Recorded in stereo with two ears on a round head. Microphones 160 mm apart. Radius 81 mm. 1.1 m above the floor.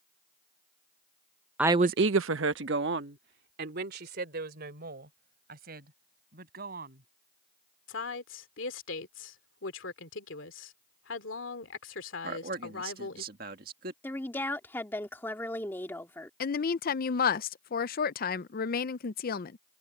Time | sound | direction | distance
1.6 | a woman speaking | 5° right (ahead or behind) | ?
7.9 | a woman speaking | 85° left | ?
12.2 | a man speaking | 50° right (ahead or behind) | ?
14.0 | a woman speaking | 10° left (ahead or behind) | ?
16.4 | a woman speaking | 55° left (ahead or behind) | ?